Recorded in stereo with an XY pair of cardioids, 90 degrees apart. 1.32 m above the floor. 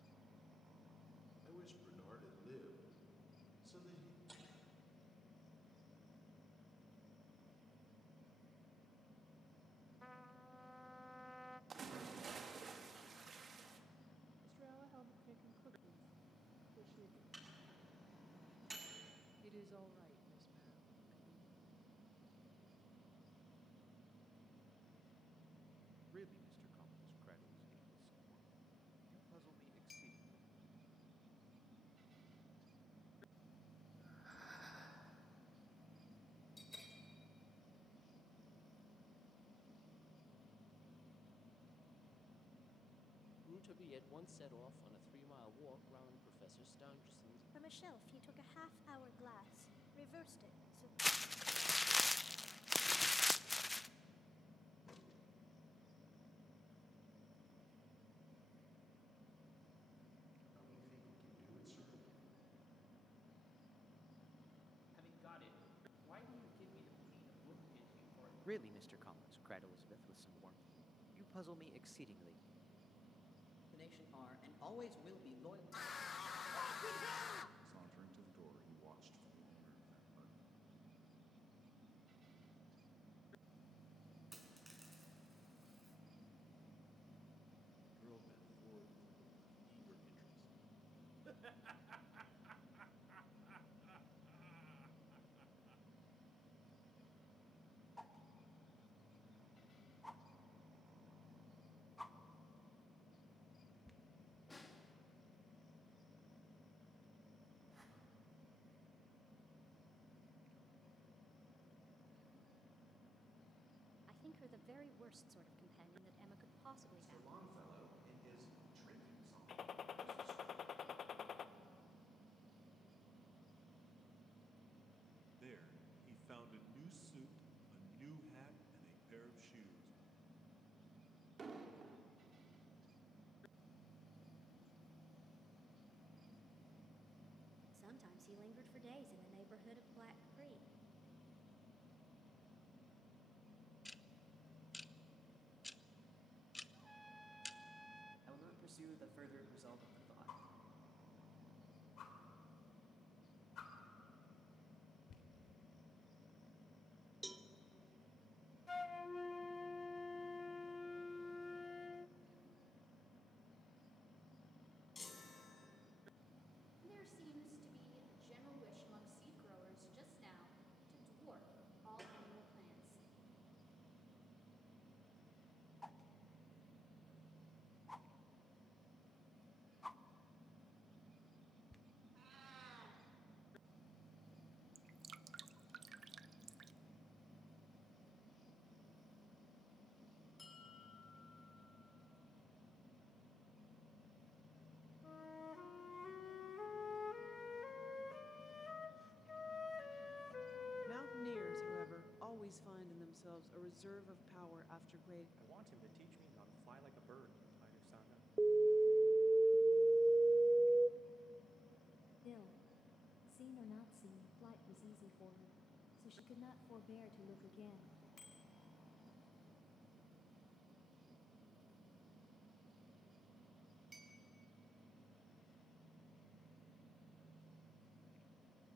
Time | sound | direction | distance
1.4 | a man speaking | 15° left | 4 m
4.3 | tearing paper | 20° right | 10 m
10.0 | a trumpet | straight ahead | 0.5 m
11.7 | a splash | 55° right | 2 m
14.4 | a woman speaking | 50° right | 0.8 m
17.3 | a microwave | 20° right | 8 m
19.4 | a woman speaking | 25° right | 1.1 m
26.1 | a man speaking | 40° right | 0.8 m
29.9 | a clink | 45° left | 2 m
33.9 | breathing | 25° right | 9.5 m
36.6 | a bell | 15° left | 4 m
43.5 | a woman speaking | 45° left | 0.8 m
47.5 | a woman speaking | 50° left | 0.8 m
51.0 | crumpling | 15° left | 0.5 m
54.9 | a crack | 35° left | 1.9 m
60.5 | a man speaking | 15° right | 8.5 m
64.9 | a man speaking | 50° left | 3.5 m
68.5 | a man speaking | 10° right | 0.5 m
73.7 | a man speaking | 40° left | 2.5 m
75.7 | a scream | 45° left | 1.1 m
77.7 | a man speaking | 65° right | 1.8 m
84.3 | a dropped coin | 15° right | 4.5 m
88.0 | a man speaking | 25° left | 1.7 m
91.2 | laughter | 50° right | 0.7 m
98.0 | a whoosh | 5° left | 1.4 m
104.5 | a snare drum | 20° left | 2.5 m
107.7 | a whoosh | 25° right | 8.5 m
114.1 | a woman speaking | 40° right | 0.9 m
116.9 | a man speaking | 65° right | 4 m
119.5 | a gunshot | 55° left | 1.0 m
125.4 | a man speaking | 40° right | 2.0 m
131.4 | an explosion | 45° right | 2.5 m
137.7 | a woman speaking | 40° right | 1.9 m
143.8 | ticking | 10° left | 0.7 m
146.7 | a trumpet | 10° right | 1.0 m
148.3 | a man speaking | 65° right | 2 m
150.3 | a whoosh | 70° left | 3.5 m
157.2 | a cowbell | 15° right | 1.2 m
158.7 | a flute | 30° left | 0.7 m
164.9 | a chime | 35° left | 3.5 m
166.8 | a woman speaking | 20° right | 5 m
172.0 | a gunshot | 20° right | 9 m
175.8 | a whoosh | 10° left | 0.6 m
182.2 | a cat meowing | 65° right | 3.5 m
184.8 | dripping | 55° right | 0.5 m
190.4 | a bell | 25° left | 4.5 m
195.0 | a flute | 35° left | 1.5 m
200.9 | a woman speaking | 10° left | 0.7 m
205.4 | a man speaking | 60° right | 1.2 m
208.4 | an alarm | 20° right | 0.5 m
212.2 | a woman speaking | 60° left | 1.0 m
218.2 | a bicycle bell | 45° left | 4 m
223.9 | a clink | 30° right | 4.5 m